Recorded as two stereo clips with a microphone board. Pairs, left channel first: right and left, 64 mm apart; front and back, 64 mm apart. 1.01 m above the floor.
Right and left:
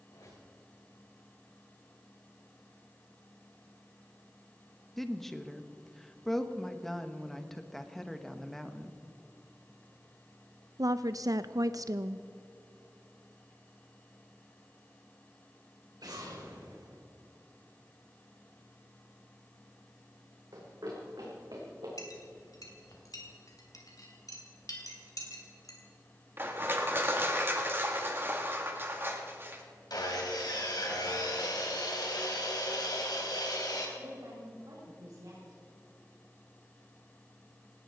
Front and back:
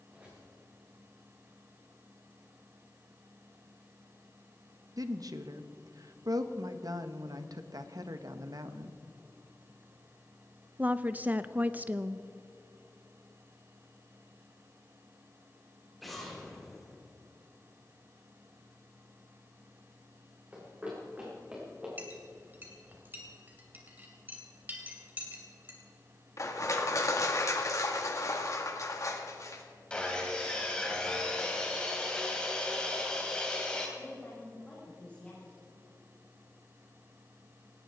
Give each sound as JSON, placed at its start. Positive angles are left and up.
{"t": 0.1, "sound": "a squeak", "azimuth_deg": -110, "distance_m": 6.5}
{"t": 5.0, "sound": "a woman speaking", "azimuth_deg": -175, "distance_m": 1.2}
{"t": 10.8, "sound": "a woman speaking", "azimuth_deg": 115, "distance_m": 0.5}
{"t": 16.0, "sound": "an explosion", "azimuth_deg": 90, "distance_m": 4.0}
{"t": 20.5, "sound": "running footsteps", "azimuth_deg": 110, "distance_m": 5.5}
{"t": 22.0, "sound": "a clink", "azimuth_deg": -120, "distance_m": 2.5}
{"t": 26.4, "sound": "crushing", "azimuth_deg": 35, "distance_m": 2.0}
{"t": 29.9, "sound": "sawing", "azimuth_deg": -80, "distance_m": 3.0}
{"t": 34.0, "sound": "a woman speaking", "azimuth_deg": 70, "distance_m": 5.0}